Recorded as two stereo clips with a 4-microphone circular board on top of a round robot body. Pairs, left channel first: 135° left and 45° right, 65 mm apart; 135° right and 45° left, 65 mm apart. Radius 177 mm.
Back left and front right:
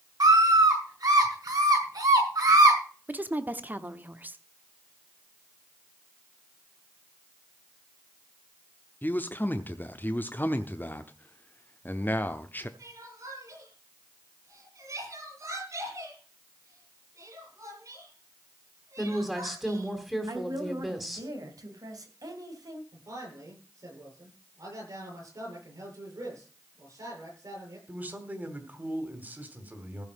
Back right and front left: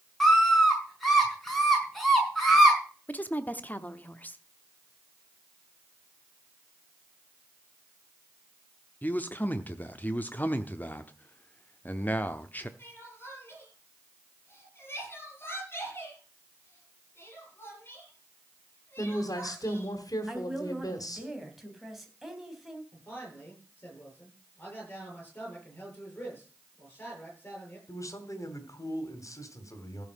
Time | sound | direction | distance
0.2 | a scream | 50° right | 6 m
3.1 | a woman speaking | 85° right | 1.3 m
9.0 | a man speaking | straight behind | 1.0 m
12.8 | crying | 80° right | 7 m
19.0 | a woman speaking | 125° right | 2 m
20.3 | a woman speaking | 40° right | 3.5 m
22.9 | a man speaking | 70° right | 9 m
27.9 | a man speaking | 105° right | 2.5 m